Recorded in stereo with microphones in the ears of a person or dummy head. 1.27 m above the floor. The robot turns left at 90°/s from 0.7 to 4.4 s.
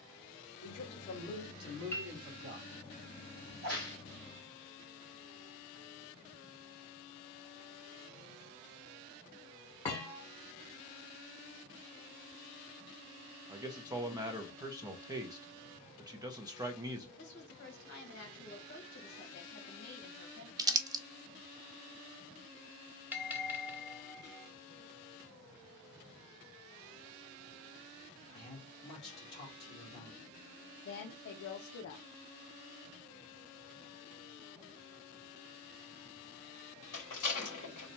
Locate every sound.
0.6 s a man speaking: 110° left, 2.0 m; by 2.7 s 70° right, 2.0 m
1.9 s a piano: 20° left (ahead or behind), 0.5 m; by 2.1 s 35° left (ahead or behind), 0.5 m
3.5 s a crack: 100° right, 1.7 m; by 4.0 s 145° right, 1.7 m
9.8 s a thud: 15° left (ahead or behind), 0.8 m
13.5 s a man speaking: 15° right (ahead or behind), 0.7 m
17.2 s a woman speaking: 60° left (ahead or behind), 1.8 m
20.6 s crumpling: 25° right (ahead or behind), 0.5 m
23.1 s a bell: 10° right (ahead or behind), 0.8 m
28.3 s a man speaking: 35° left (ahead or behind), 2 m
30.9 s a woman speaking: 60° left (ahead or behind), 0.6 m
36.9 s a rattle: 45° left (ahead or behind), 2.5 m